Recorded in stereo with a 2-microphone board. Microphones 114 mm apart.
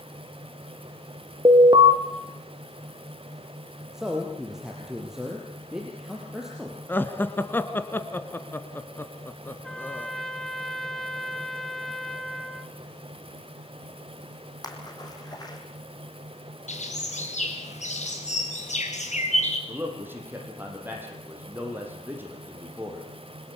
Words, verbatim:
So, he was happy to observe, did Count Ursula. The look which she kept upon the basket was no less vigilant than before.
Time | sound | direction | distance
1.4 | an alarm | 40° right (ahead or behind) | 2.5 m
3.9 | a man speaking | 5° right (ahead or behind) | 4 m
6.9 | laughter | 15° left (ahead or behind) | 1.8 m
9.6 | a trumpet | 5° left (ahead or behind) | 1.4 m
14.6 | a splash | 35° left (ahead or behind) | 4 m
16.7 | a bird | 85° left | 4.5 m
19.7 | a man speaking | 20° right (ahead or behind) | 6.5 m